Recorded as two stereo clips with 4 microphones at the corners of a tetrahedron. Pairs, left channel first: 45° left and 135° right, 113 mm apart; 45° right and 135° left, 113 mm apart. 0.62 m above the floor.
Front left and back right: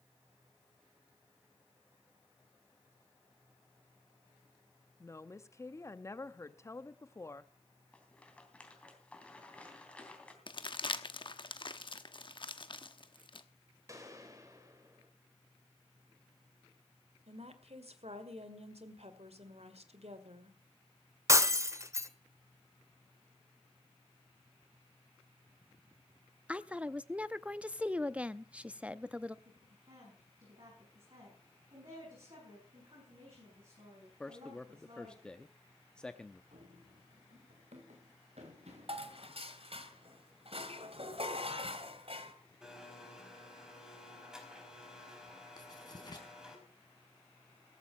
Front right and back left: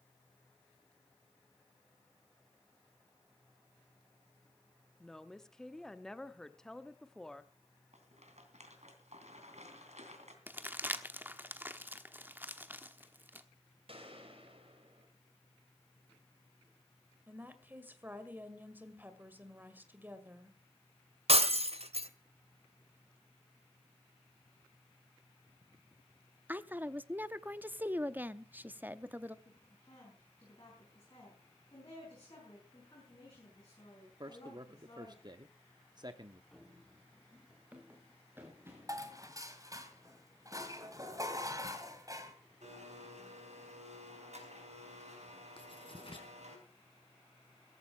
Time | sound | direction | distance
5.0 | a woman speaking | 30° left | 0.8 m
7.9 | a rattle | 125° left | 3 m
10.5 | crumpling | 65° left | 1.0 m
13.9 | a gunshot | 165° left | 3 m
17.3 | a woman speaking | 155° right | 1.9 m
21.3 | breaking glass | 160° left | 1.0 m
26.5 | a woman speaking | 165° left | 0.6 m
29.4 | a woman speaking | 95° right | 7.5 m
34.2 | a man speaking | 125° left | 0.8 m
36.5 | running footsteps | 135° right | 3 m
38.9 | dishes clattering | 165° right | 2 m
42.6 | a blender | 140° left | 5 m
45.6 | writing | 5° right | 3.5 m